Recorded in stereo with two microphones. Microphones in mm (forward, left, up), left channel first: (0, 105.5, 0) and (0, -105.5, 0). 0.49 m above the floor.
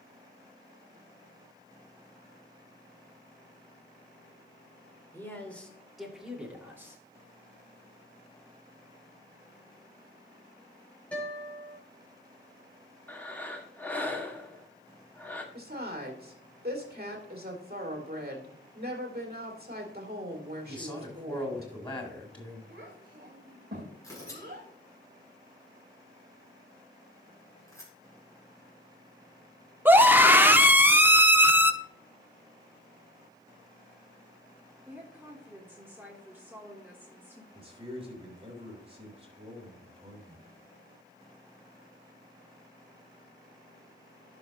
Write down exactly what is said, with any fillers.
He has deputed us. Besides, this cat is a thoroughbred, never been outside the home where she was born. He sought to quarrel with the latter during... He had confidence in Cypher's sullenness and secret. His fears had been ever since growing upon him.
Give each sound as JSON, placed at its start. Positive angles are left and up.
{"t": 5.1, "sound": "a man speaking", "side_deg": 10, "distance_m": 1.9}
{"t": 11.1, "sound": "a guitar", "side_deg": 5, "distance_m": 4.0}
{"t": 13.1, "sound": "breathing", "side_deg": 10, "distance_m": 1.3}
{"t": 15.5, "sound": "a woman speaking", "side_deg": -45, "distance_m": 2.0}
{"t": 20.7, "sound": "a man speaking", "side_deg": 20, "distance_m": 3.5}
{"t": 22.7, "sound": "a child speaking", "side_deg": -55, "distance_m": 1.4}
{"t": 24.0, "sound": "tearing paper", "side_deg": 15, "distance_m": 3.0}
{"t": 29.9, "sound": "a scream", "side_deg": -10, "distance_m": 0.7}
{"t": 34.9, "sound": "a woman speaking", "side_deg": -10, "distance_m": 1.2}
{"t": 37.5, "sound": "a man speaking", "side_deg": -25, "distance_m": 3.0}